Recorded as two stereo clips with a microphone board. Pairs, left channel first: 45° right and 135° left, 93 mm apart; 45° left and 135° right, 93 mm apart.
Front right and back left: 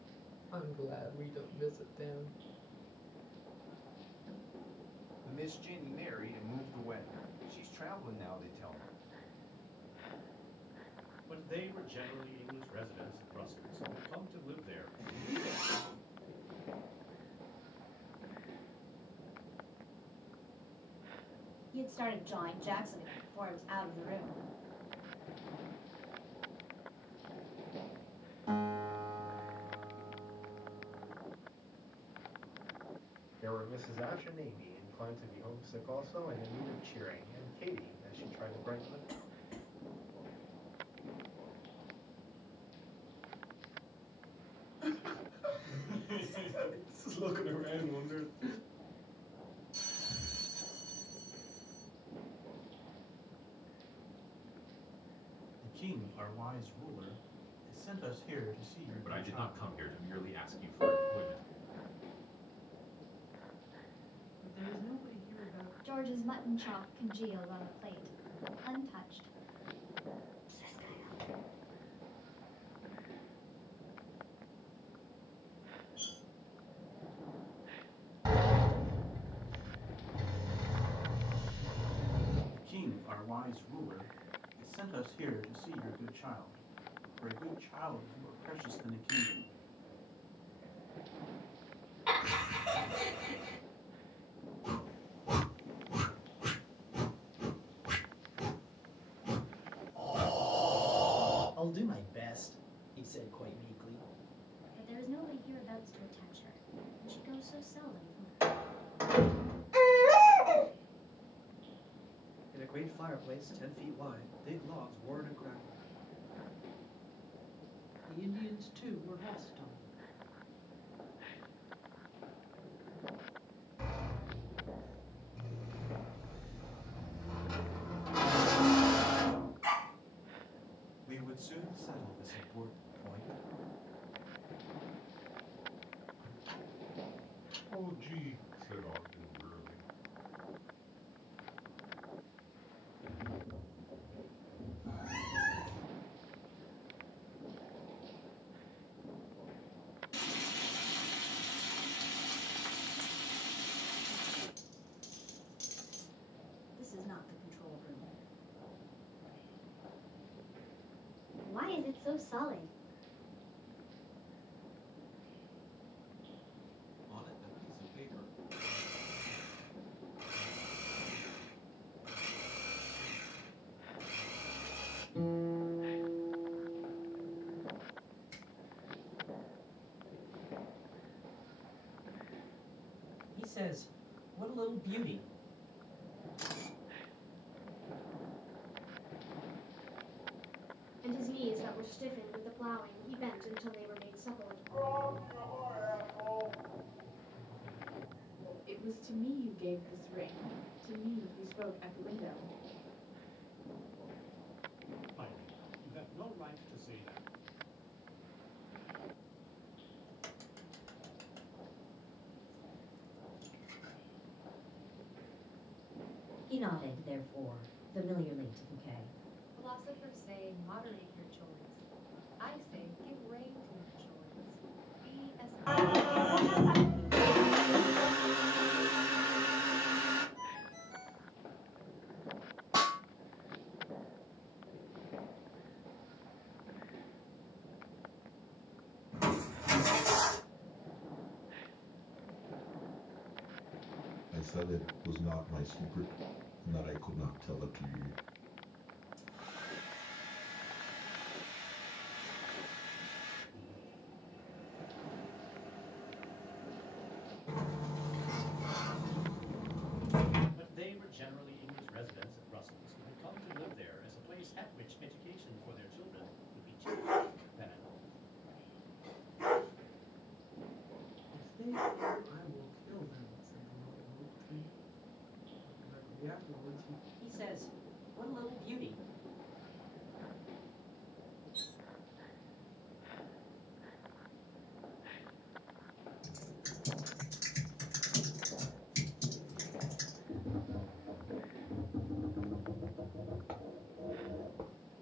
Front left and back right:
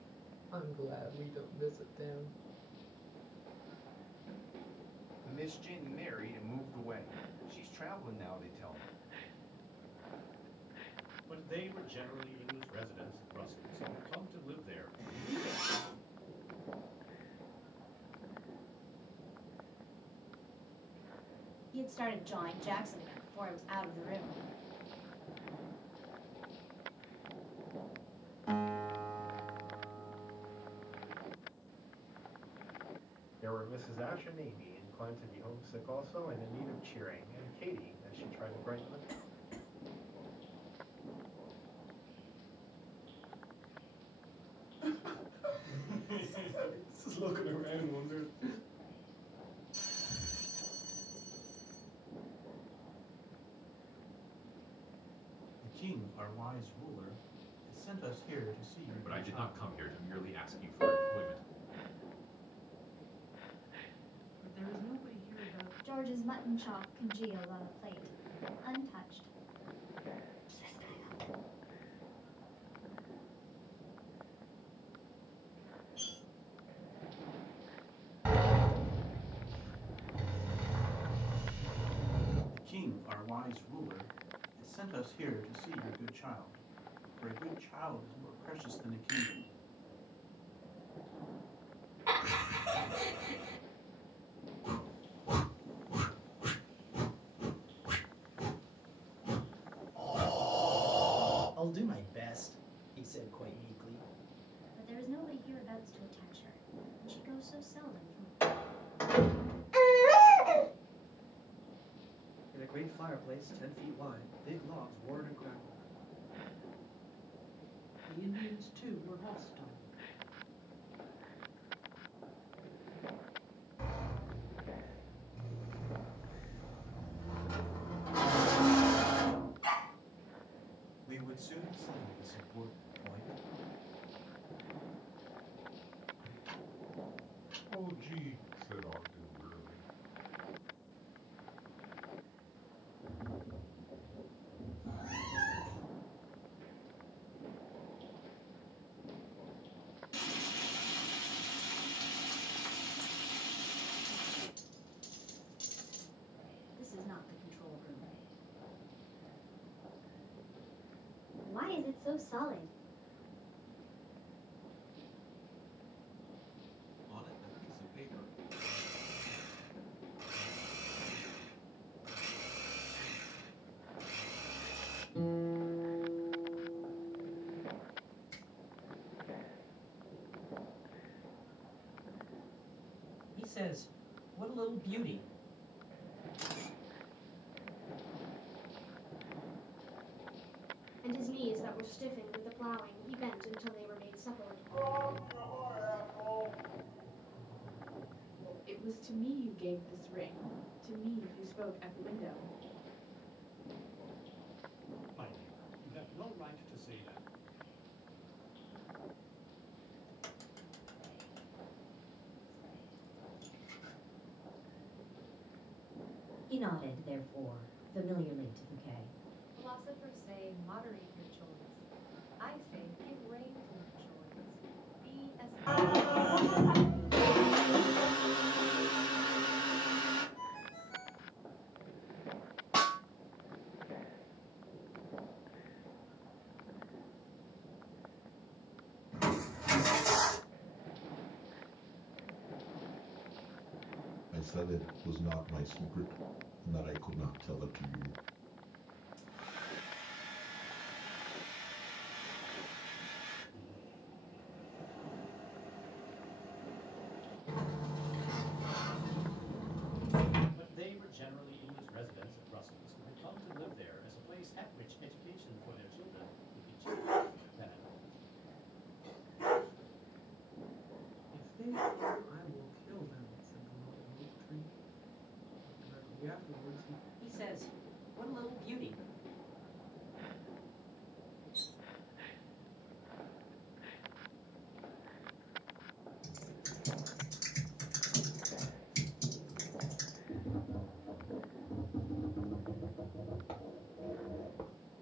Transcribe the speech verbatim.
I'm glad we don't visit them. Miss Jane and Mary moved away. She's traveling now, they tell me. But they were generally English residents, rustics, who had come to live there. He had started jawing Jackson before I was out of the room. There were Missus Ashe and Amy, inclined to be homesick also and in need of cheering, and Katie, as she tried to brighten them. Just looking around, wondering. The king, our wise ruler, has sent us here to see your But I did not come here to merely ask you for employment. But there is nobody here about... George's mutton chop congealed on the plate, untouched. The king, our wise ruler, has sent us here to see your good child, for a good child is more precious than a kingdom. I'll do my best, he said quite meekly. But there is nobody hereabouts to attach her, and she goes so seldom from... In a great fireplace, ten feet wide, big logs roared and crackled. The Indians, too, were hostile. We would soon settle this important point. Oh, gee, said Ogden wearily. This is not the control room. Why is it so solid? On it, a piece of paper. He says, what a little beauty. And his knees that were stiffened with the plowing, he bent until they were made supple and... It was to me you gave this ring. To me you spoke at the window. My dear, you have no right to say that. He nodded, therefore, familiarly to Fouquet. Philosophers say, moderate your joys. I say, give rein to your joys. Be as... I said that it was not my secret, and that I could not tell it to you. But they were generally English residents at Brussels who had come to live there as a place at which education for their children would be cheaper than... If they come, I will kill them, said the little oak tree. But directly afterwards he... He says, what a little beauty.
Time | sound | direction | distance
0.5 | a woman speaking | 105° right | 1.1 m
5.2 | a man speaking | 140° left | 1.6 m
11.3 | a man speaking | 175° right | 1.0 m
15.0 | a zipper | 135° left | 1.4 m
21.7 | a woman speaking | 125° left | 0.9 m
28.5 | a guitar | 125° left | 0.9 m
33.4 | a man speaking | 10° left | 1.6 m
39.1 | a cough | 20° left | 1.1 m
44.8 | laughter | 40° left | 1.8 m
49.7 | a bell | 90° left | 1.4 m
55.6 | a man speaking | 60° left | 1.8 m
59.0 | a man speaking | 30° right | 1.1 m
60.8 | a piano | 140° left | 0.9 m
64.4 | a woman speaking | 40° right | 1.0 m
65.8 | a woman speaking | 70° left | 1.2 m
70.5 | whispering | 75° left | 2.0 m
76.0 | cutlery clinking | 130° left | 1.0 m
78.2 | a sliding door | 155° left | 1.5 m
82.5 | a man speaking | 120° left | 0.9 m
89.1 | a rattle | 90° right | 0.6 m
92.1 | laughter | 150° right | 1.1 m
94.6 | a whoosh | 40° left | 1.2 m
100.0 | breathing | 85° left | 1.9 m
101.6 | a man speaking | 75° right | 0.9 m
104.8 | a woman speaking | 55° right | 0.9 m
108.4 | a door slam | 90° left | 0.8 m
109.7 | a baby crying | 125° left | 0.8 m
112.5 | a man speaking | 40° left | 0.9 m
118.1 | a woman speaking | 45° left | 0.9 m
123.8 | a sliding door | 35° left | 1.7 m
129.6 | a dog barking | 75° left | 1.7 m
131.1 | a man speaking | 20° left | 1.3 m
136.2 | ticking | 150° left | 1.0 m
137.7 | a man speaking | 100° right | 1.3 m
143.0 | tapping | 70° left | 1.4 m
144.8 | a cat meowing | 25° left | 0.8 m
150.1 | frying | 5° left | 1.1 m
154.6 | a dropped coin | 10° left | 0.8 m
156.8 | a woman speaking | 80° right | 1.0 m
161.5 | a woman speaking | 40° left | 1.3 m
167.1 | a man speaking | 75° right | 1.2 m
168.5 | a blender | 175° right | 0.6 m
175.2 | a guitar | 105° left | 1.6 m
178.3 | a finger snap | 85° left | 1.6 m
183.4 | a man speaking | 110° left | 1.4 m
186.4 | a camera shutter | straight ahead | 0.8 m
191.0 | a woman speaking | 95° left | 0.9 m
194.7 | a shout | 70° left | 1.9 m
198.7 | a woman speaking | 125° left | 1.3 m
205.2 | a man speaking | 120° left | 1.3 m
210.1 | a crack | 85° left | 0.6 m
216.5 | a woman speaking | 30° left | 1.1 m
219.6 | a woman speaking | 100° right | 1.3 m
225.7 | singing | 45° left | 0.7 m
227.1 | a blender | 75° left | 0.8 m
230.3 | a ringtone | 95° left | 1.2 m
232.7 | a snare drum | 115° left | 1.4 m
239.1 | crushing | 110° left | 1.8 m
244.3 | a man speaking | 100° right | 1.5 m
249.2 | a hair dryer | 110° left | 1.8 m
253.5 | a microwave | 10° left | 1.0 m
257.5 | a sliding door | 10° left | 0.6 m
260.6 | a man speaking | 35° left | 1.7 m
266.9 | a dog barking | 55° left | 1.0 m
271.3 | a woman speaking | 155° left | 1.8 m
277.2 | a man speaking | 105° left | 1.4 m
281.5 | cutlery clinking | 105° right | 0.6 m
286.2 | typing on a keyboard | 85° left | 1.8 m
290.3 | tapping | 85° left | 1.0 m
293.5 | footsteps | 65° left | 1.0 m